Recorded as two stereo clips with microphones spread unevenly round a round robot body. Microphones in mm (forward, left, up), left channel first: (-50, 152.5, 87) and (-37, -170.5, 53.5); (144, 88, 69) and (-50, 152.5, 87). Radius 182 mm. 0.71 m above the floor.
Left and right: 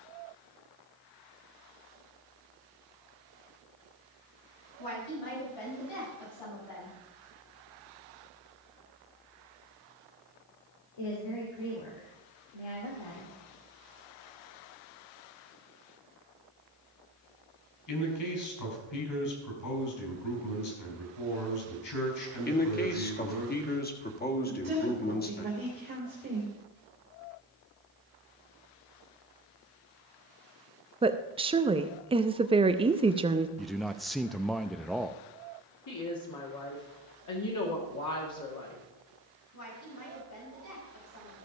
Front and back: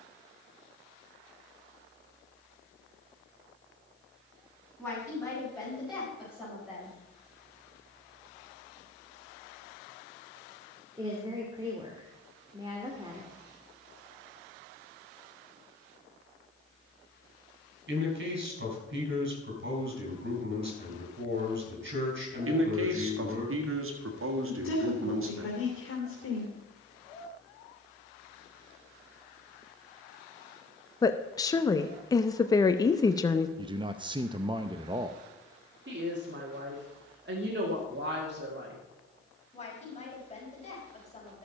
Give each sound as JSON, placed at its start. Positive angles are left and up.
{"t": 4.8, "sound": "a woman speaking", "azimuth_deg": 70, "distance_m": 6.5}
{"t": 11.0, "sound": "a woman speaking", "azimuth_deg": 90, "distance_m": 2.5}
{"t": 17.9, "sound": "a man speaking", "azimuth_deg": 125, "distance_m": 5.0}
{"t": 22.4, "sound": "a man speaking", "azimuth_deg": 155, "distance_m": 1.8}
{"t": 24.4, "sound": "a woman speaking", "azimuth_deg": -15, "distance_m": 3.0}
{"t": 31.0, "sound": "a woman speaking", "azimuth_deg": -50, "distance_m": 0.6}
{"t": 33.6, "sound": "a man speaking", "azimuth_deg": -160, "distance_m": 0.5}
{"t": 35.9, "sound": "a woman speaking", "azimuth_deg": 130, "distance_m": 2.0}
{"t": 39.5, "sound": "a woman speaking", "azimuth_deg": 45, "distance_m": 5.0}